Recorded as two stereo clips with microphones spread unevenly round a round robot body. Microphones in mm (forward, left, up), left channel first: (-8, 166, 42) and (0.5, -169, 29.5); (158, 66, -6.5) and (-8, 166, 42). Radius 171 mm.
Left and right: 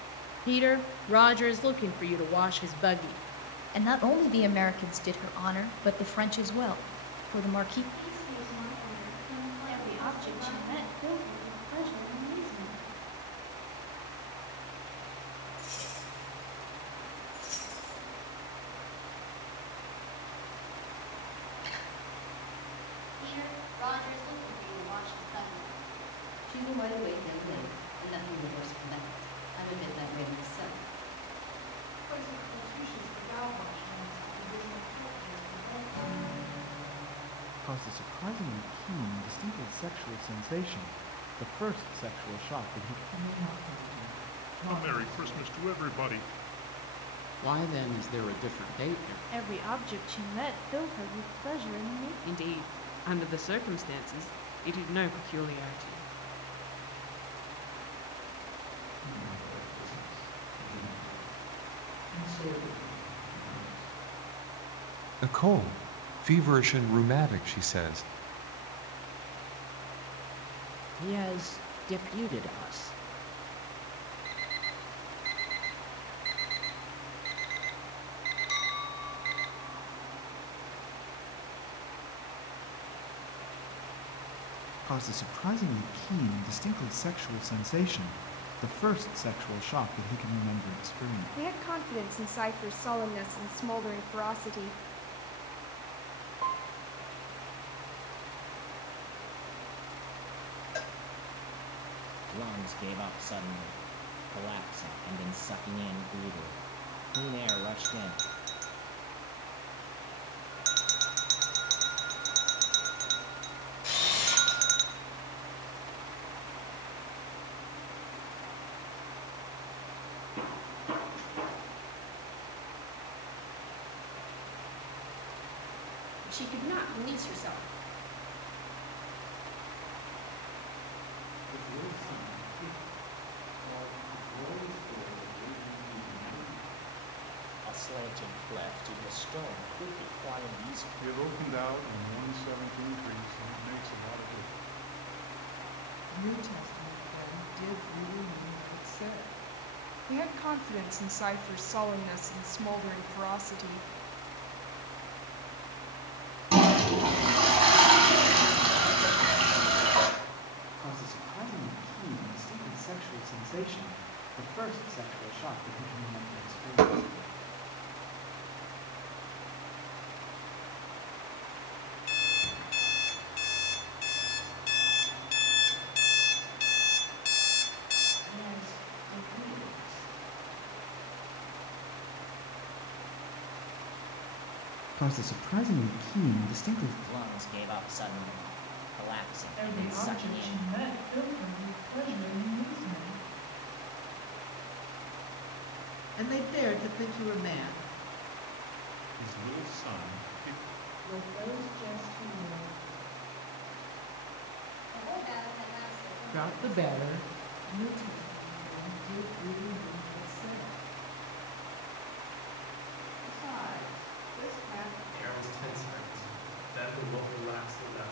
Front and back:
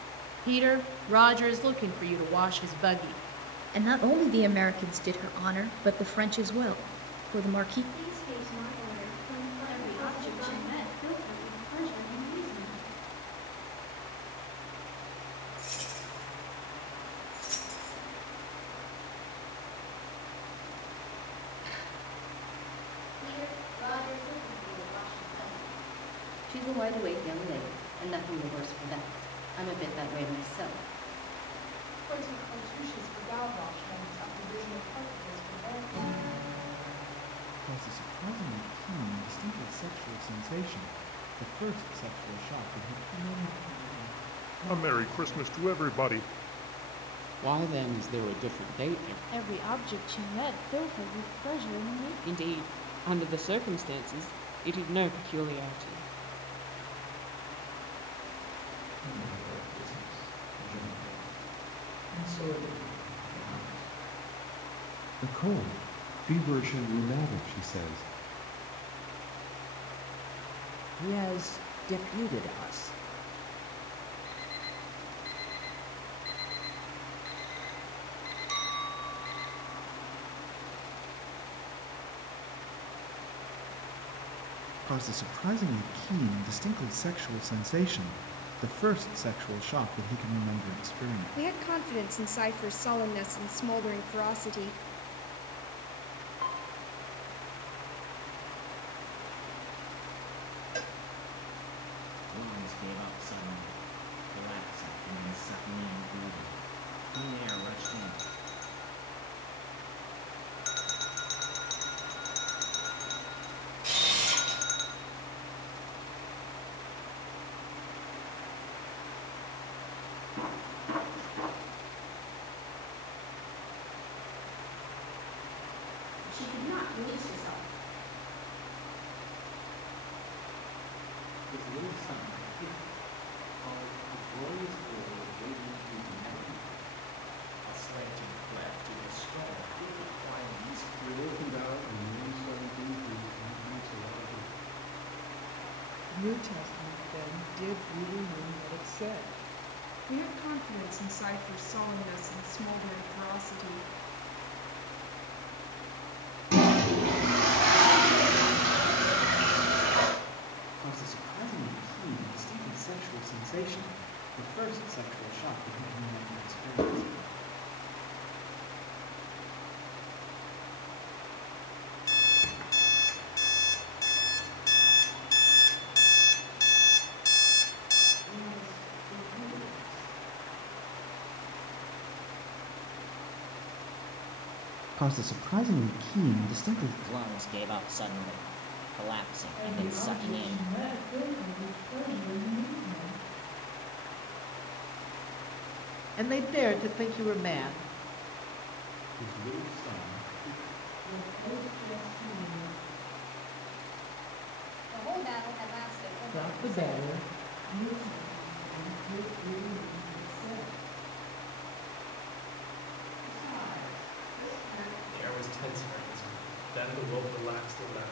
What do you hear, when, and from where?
0.5 s a woman speaking: 150° left, 0.6 m
3.7 s a woman speaking: 115° left, 0.9 m
7.9 s a woman speaking: 60° left, 5 m
9.7 s a woman speaking: 50° right, 2 m
15.6 s keys jangling: 65° left, 8 m
21.6 s cutlery clinking: 160° right, 5 m
23.2 s a woman speaking: 95° right, 3.5 m
26.5 s a woman speaking: 60° left, 3 m
32.1 s a woman speaking: 40° left, 5 m
35.9 s a guitar: 65° left, 7.5 m
37.6 s a man speaking: 170° right, 0.6 m
43.1 s a woman speaking: 105° right, 1.3 m
44.7 s a man speaking: 40° left, 0.6 m
47.4 s a woman speaking: 100° left, 0.8 m
49.3 s a woman speaking: 5° right, 1.0 m
52.2 s a woman speaking: 80° left, 0.6 m
59.0 s a man speaking: 50° left, 8.5 m
65.2 s a man speaking: 90° right, 0.6 m
71.0 s a man speaking: straight ahead, 0.6 m
74.2 s an alarm clock: 75° right, 1.1 m
78.5 s a clink: 145° left, 3 m
84.9 s a man speaking: 125° left, 0.7 m
91.4 s a woman speaking: 5° left, 0.9 m
96.4 s a piano: 15° right, 1.3 m
100.8 s a cowbell: 95° left, 0.9 m
102.3 s a man speaking: 160° right, 0.7 m
107.1 s a bell: 90° right, 0.9 m
113.8 s a camera shutter: 100° left, 4 m
120.4 s a gunshot: 160° right, 6.5 m
126.2 s a woman speaking: 150° right, 2 m
131.5 s a man speaking: 40° left, 8.5 m
137.7 s a man speaking: 165° right, 1.3 m
141.0 s a man speaking: 80° right, 1.2 m
146.1 s a woman speaking: 90° left, 1.4 m
150.1 s a woman speaking: 65° right, 1.0 m
156.5 s a toilet flushing: 165° right, 2.5 m
160.8 s a man speaking: 5° left, 2.5 m
166.8 s dishes clattering: 110° right, 0.5 m
172.1 s an alarm clock: 45° left, 1.8 m
178.2 s a man speaking: 95° right, 2.5 m
185.0 s a man speaking: 80° left, 0.8 m
187.0 s a man speaking: 80° left, 1.4 m
189.6 s a woman speaking: 110° right, 4 m
196.2 s a man speaking: 45° left, 1.6 m
199.2 s a man speaking: 100° right, 1.5 m
201.0 s a woman speaking: 170° right, 4.5 m
204.9 s a woman speaking: 60° left, 5 m
206.3 s a woman speaking: 80° right, 1.0 m
207.7 s a woman speaking: 140° right, 5.5 m
213.3 s a woman speaking: 170° right, 7.5 m
215.1 s a man speaking: 35° left, 4.5 m